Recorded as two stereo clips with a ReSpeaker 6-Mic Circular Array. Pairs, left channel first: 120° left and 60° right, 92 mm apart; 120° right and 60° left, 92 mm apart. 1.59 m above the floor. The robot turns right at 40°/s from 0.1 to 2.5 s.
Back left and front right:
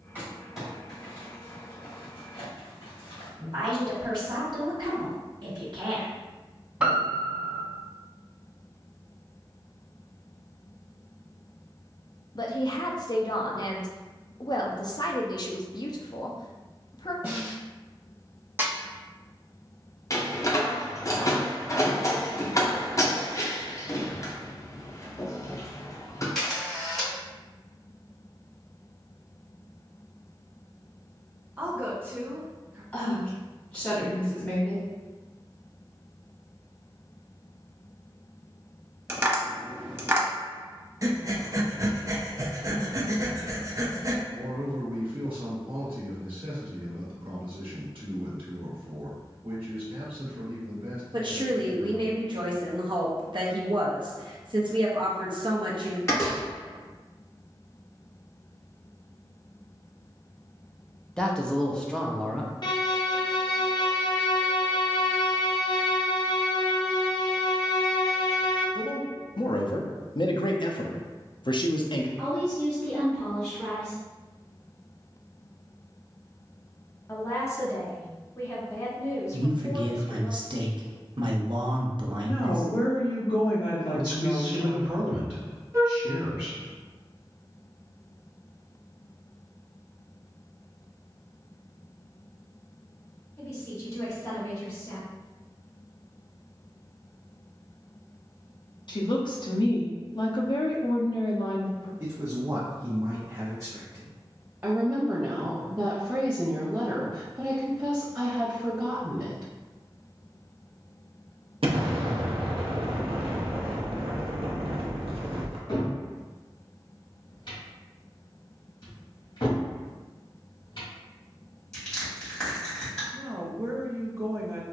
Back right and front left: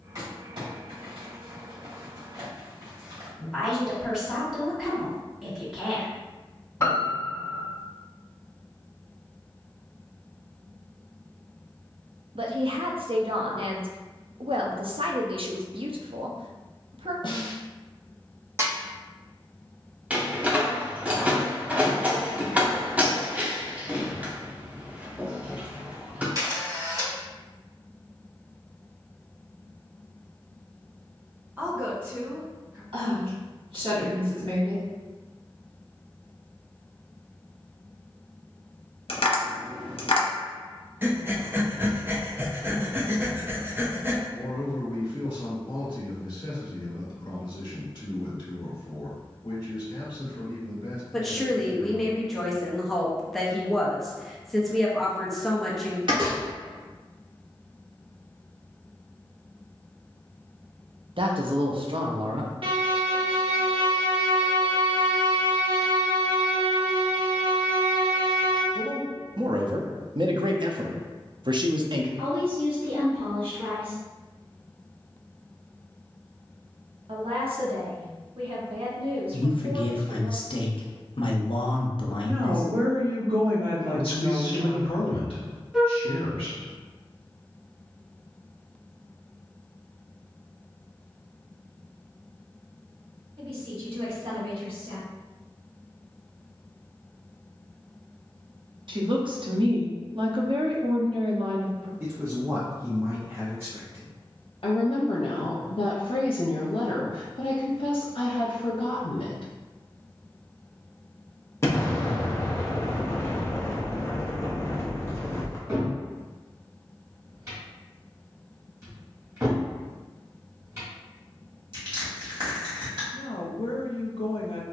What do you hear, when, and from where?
0.1 s crumpling: 10° left, 1.9 m; by 3.3 s 105° left, 1.9 m
3.4 s a woman speaking: 25° right, 1.6 m
6.8 s a piano: 120° right, 1.6 m
12.3 s a woman speaking: 75° left, 0.6 m
17.2 s a snare drum: 125° right, 0.8 m
18.6 s a snare drum: 5° left, 0.8 m
20.1 s a door slam: 120° left, 0.6 m
26.4 s a camera shutter: 40° left, 1.7 m
31.6 s a woman speaking: straight ahead, 0.7 m
32.9 s a woman speaking: 50° left, 1.8 m
39.1 s tapping: 125° right, 0.8 m
41.0 s breathing: 5° right, 0.5 m
44.3 s a man speaking: 80° right, 1.0 m
51.1 s a woman speaking: 30° right, 0.8 m
56.1 s a door slam: 65° left, 1.5 m
61.2 s a man speaking: 40° left, 0.5 m
62.6 s a violin: 80° left, 0.8 m
68.8 s a man speaking: 90° left, 0.5 m
72.2 s a woman speaking: 40° left, 1.4 m
77.1 s a woman speaking: 60° left, 1.0 m
79.3 s a man speaking: 95° right, 0.7 m
82.2 s a woman speaking: 90° left, 1.0 m
83.9 s a man speaking: 115° right, 0.9 m
85.7 s a flute: 20° right, 1.0 m
93.4 s a woman speaking: 60° left, 1.9 m
98.9 s a woman speaking: 85° left, 0.7 m
102.0 s a man speaking: 10° right, 0.7 m
104.6 s a woman speaking: 125° right, 0.7 m
111.6 s an explosion: 60° right, 0.7 m
115.7 s a cupboard door: 110° left, 1.7 m
121.7 s crushing: 40° left, 1.8 m
123.1 s a woman speaking: 120° right, 0.7 m